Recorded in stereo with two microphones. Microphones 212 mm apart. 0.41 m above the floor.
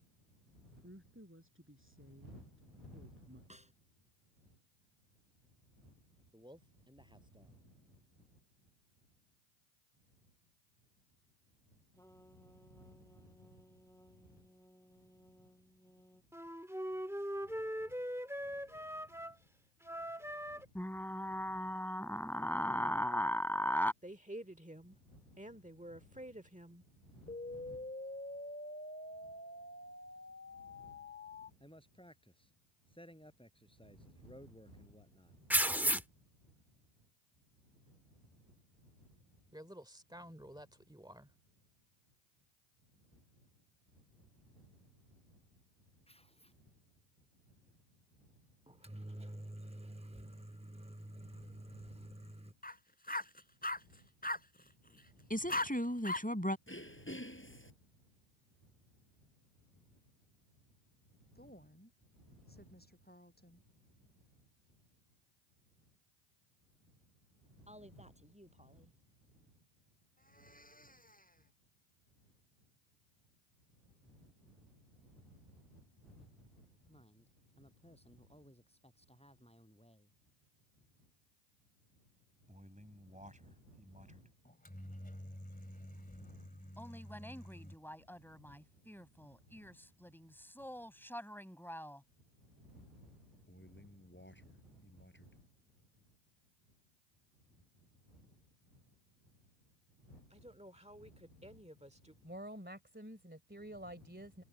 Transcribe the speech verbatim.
Brewster was to be saved, quote much. The Wolf and the House Dog. They hated him, and they were afraid of him. I must practice, setting up exercises, road work, and whatnot. You're a little scoundrel, that's what you are. Is it true that your brother... Thorn, said Mister Carlton. I'll leave that to you, Polly. Mind, I'm a person who always expects to have my own way. Boiling water, he muttered. Only when angry do I utter my fearful, ear-splitting, soul-shuddering growl. Boiling water, he muttered. I don't know how we could any of us do moral maxims and ethereal ideas.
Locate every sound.
0.6 s a woman speaking: 80° right; by 3.4 s 70° right (ahead or behind)
3.5 s a snare drum: 35° right (ahead or behind)
6.3 s a man speaking: 20° right (ahead or behind)
11.9 s a trumpet: 15° left (ahead or behind)
16.3 s a flute: 15° right (ahead or behind)
20.8 s frying: 10° left (ahead or behind)
24.0 s a woman speaking: 35° right (ahead or behind)
27.3 s an explosion: 50° left (ahead or behind)
31.6 s a man speaking: 25° left (ahead or behind)
35.5 s tearing paper: 10° right (ahead or behind)
39.5 s a woman speaking: 20° right (ahead or behind)
46.1 s tearing paper: 30° left (ahead or behind)
48.7 s a microwave: 30° right (ahead or behind)
52.6 s a dog barking: 45° left (ahead or behind)
55.3 s a woman speaking: 40° left (ahead or behind)
56.7 s throat clearing: 70° left (ahead or behind)
61.4 s a woman speaking: 50° left (ahead or behind)
67.7 s a woman speaking: 30° right (ahead or behind)
70.2 s a blender: 40° left (ahead or behind)
76.9 s a woman speaking: 30° left (ahead or behind)
82.5 s a man speaking: 35° right (ahead or behind)
84.5 s a microwave: 45° left (ahead or behind)
86.8 s a woman speaking: 10° left (ahead or behind)
93.5 s a man speaking: 60° left (ahead or behind)
100.3 s a woman speaking: 30° right (ahead or behind)
102.2 s a woman speaking: 55° right (ahead or behind)